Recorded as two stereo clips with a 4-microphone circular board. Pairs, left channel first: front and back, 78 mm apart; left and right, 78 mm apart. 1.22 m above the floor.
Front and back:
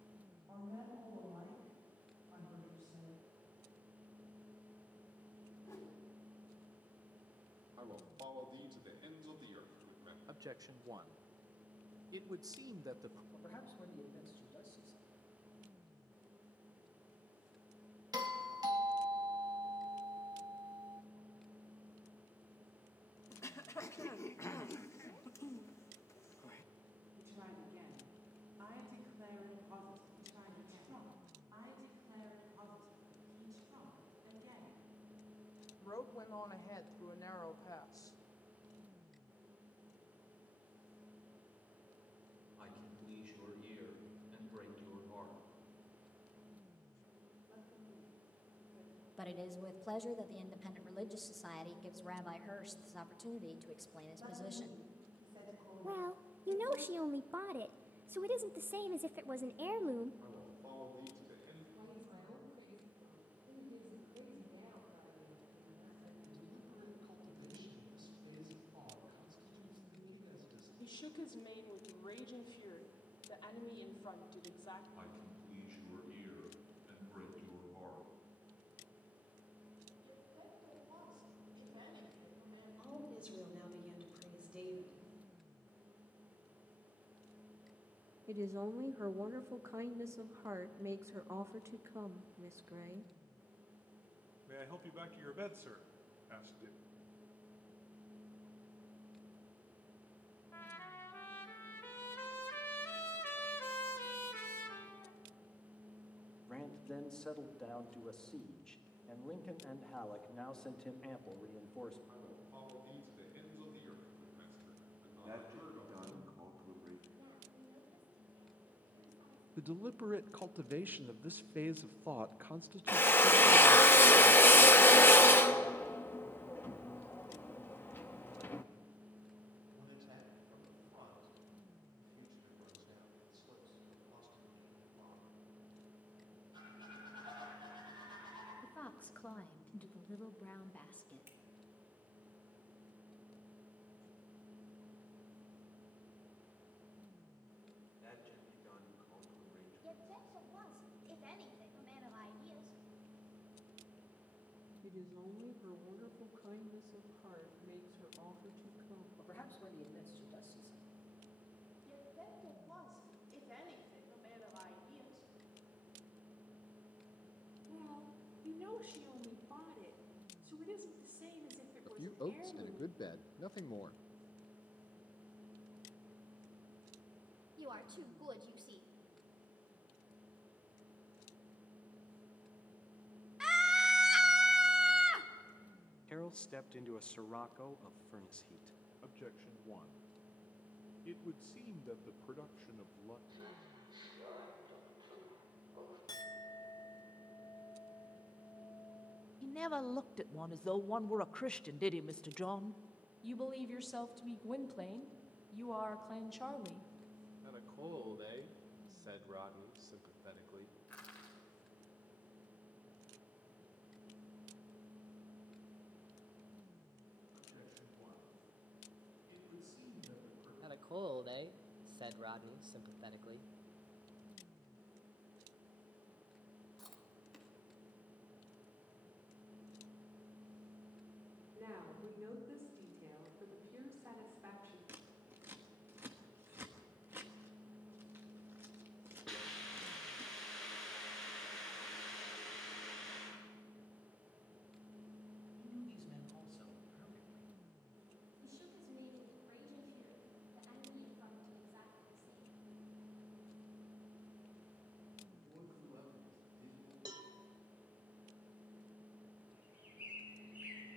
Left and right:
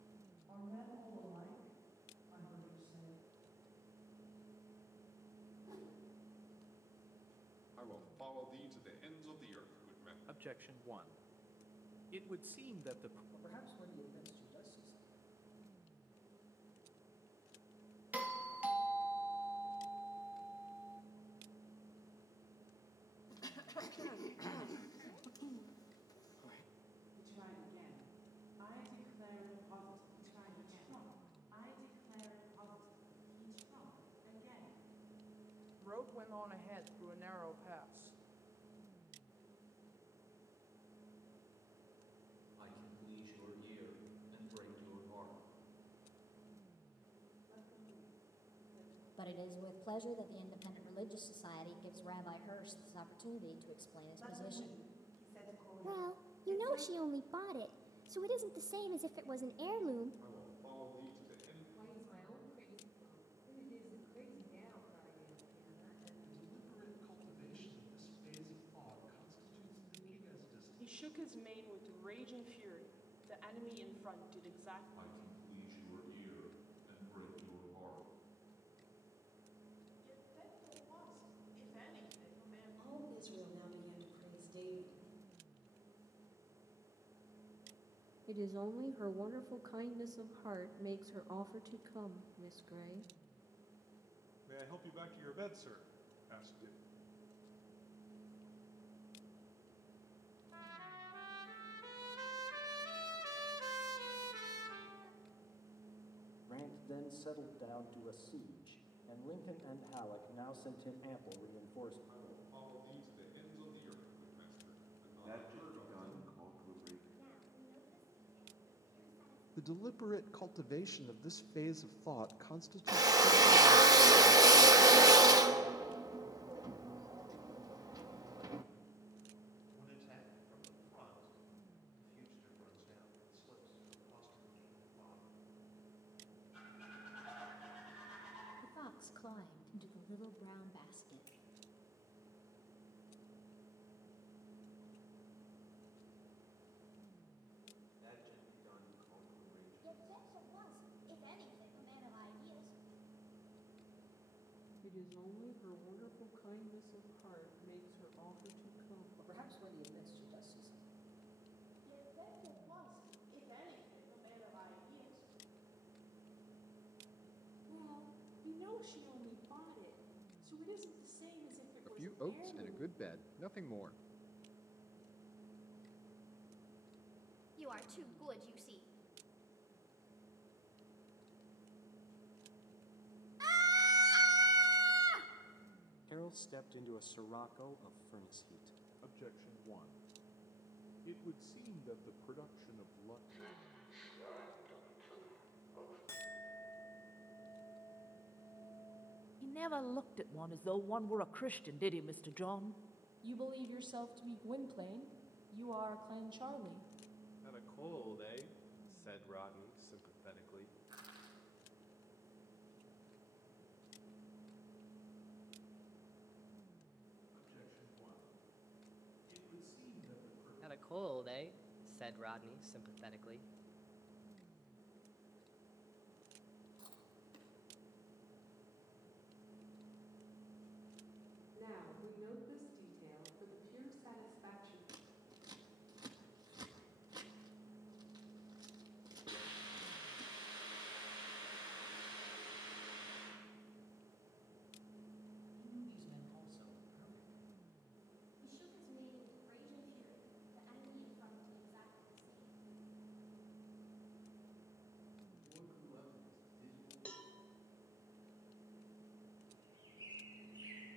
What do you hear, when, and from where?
0.5 s a woman speaking: 125° right, 7 m
5.6 s a whoosh: 55° right, 4.5 m
7.8 s a man speaking: 175° right, 3 m
10.3 s a man speaking: 155° right, 0.8 m
13.3 s a man speaking: 65° left, 3 m
18.1 s a doorbell: 155° right, 2.0 m
23.3 s throat clearing: 55° left, 0.8 m
27.2 s a woman speaking: 125° right, 3 m
30.1 s a woman speaking: 140° right, 9 m
35.8 s a woman speaking: 30° right, 1.1 m
42.6 s a man speaking: 105° right, 5 m
47.5 s a woman speaking: 110° right, 4 m
49.2 s a woman speaking: 90° left, 1.6 m
54.2 s a woman speaking: 170° right, 8.5 m
55.8 s a woman speaking: 120° right, 0.5 m
60.2 s a man speaking: 135° right, 4.5 m
61.7 s a woman speaking: 175° left, 7 m
66.2 s a man speaking: 175° left, 8 m
70.8 s a woman speaking: 10° right, 2.5 m
74.9 s a man speaking: 105° right, 7 m
80.0 s a woman speaking: straight behind, 9 m
82.8 s a woman speaking: 105° right, 5.5 m
88.3 s a woman speaking: 125° right, 1.1 m
94.5 s a man speaking: 120° right, 1.7 m
100.5 s a trumpet: 60° right, 2 m
106.5 s a man speaking: 80° left, 2 m
112.1 s a man speaking: 120° right, 9 m
115.2 s a man speaking: 135° right, 2.5 m
117.2 s a woman speaking: 160° right, 7 m
119.6 s a man speaking: 120° left, 0.7 m
122.9 s a drill: 60° right, 0.9 m
129.7 s a man speaking: 165° right, 8 m
136.5 s a squeak: 170° right, 9.5 m
138.6 s a woman speaking: 70° left, 1.3 m
141.3 s a finger snap: 120° left, 2.5 m
148.0 s a man speaking: 70° right, 6.5 m
149.8 s a woman speaking: 105° right, 3 m
154.8 s a woman speaking: 140° left, 1.8 m
159.2 s a man speaking: 65° right, 3.5 m
161.9 s a woman speaking: 95° right, 3 m
167.7 s a woman speaking: 110° right, 3 m
171.8 s a man speaking: 15° left, 0.6 m
177.6 s a woman speaking: 175° right, 1.1 m
183.4 s a scream: 100° right, 0.9 m
186.1 s a man speaking: 75° left, 0.7 m
189.0 s a man speaking: 65° left, 0.6 m
193.3 s laughter: 175° right, 5.5 m
196.1 s a clink: 35° left, 0.8 m
199.4 s a woman speaking: 55° left, 0.5 m
203.2 s a woman speaking: 90° right, 1.1 m
207.4 s a man speaking: 145° left, 1.3 m
210.9 s crushing: 75° right, 5 m
217.3 s a man speaking: 135° right, 10 m
220.6 s a man speaking: 170° right, 0.6 m
226.8 s chewing: 90° right, 2 m
231.6 s a woman speaking: 125° right, 3.5 m
234.9 s scissors: 120° right, 1.4 m
239.3 s a hiss: 85° right, 7 m
245.6 s a man speaking: 80° right, 5.5 m
248.4 s a woman speaking: 135° right, 9 m
255.3 s a man speaking: 135° right, 5 m
257.1 s a cowbell: 160° left, 2 m
259.5 s a bird: 110° right, 6.5 m